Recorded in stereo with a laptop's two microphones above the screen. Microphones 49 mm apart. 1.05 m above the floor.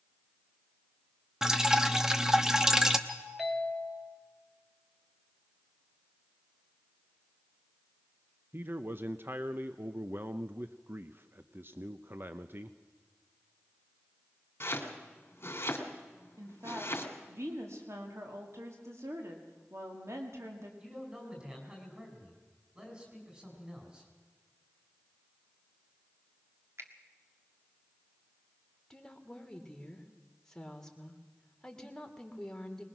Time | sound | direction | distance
1.4 | dripping | 10° right (ahead or behind) | 1.0 m
3.1 | a doorbell | 5° right (ahead or behind) | 3 m
8.5 | a man speaking | 45° right (ahead or behind) | 0.7 m
14.6 | chopping | 55° left (ahead or behind) | 3 m
16.4 | a woman speaking | 70° right (ahead or behind) | 2 m
20.8 | a man speaking | 25° right (ahead or behind) | 5 m
26.8 | a finger snap | 65° right (ahead or behind) | 1.5 m
28.9 | a woman speaking | 15° left (ahead or behind) | 2.5 m